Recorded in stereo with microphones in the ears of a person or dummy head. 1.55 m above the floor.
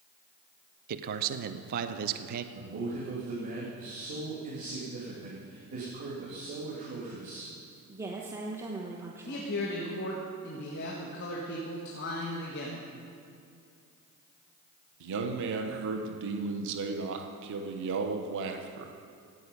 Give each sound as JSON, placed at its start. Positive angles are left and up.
{"t": 0.9, "sound": "a man speaking", "side_deg": -50, "distance_m": 0.7}
{"t": 2.5, "sound": "a man speaking", "side_deg": -45, "distance_m": 2.5}
{"t": 7.9, "sound": "a woman speaking", "side_deg": -15, "distance_m": 1.1}
{"t": 9.3, "sound": "a man speaking", "side_deg": 55, "distance_m": 1.6}
{"t": 15.0, "sound": "a man speaking", "side_deg": -70, "distance_m": 1.2}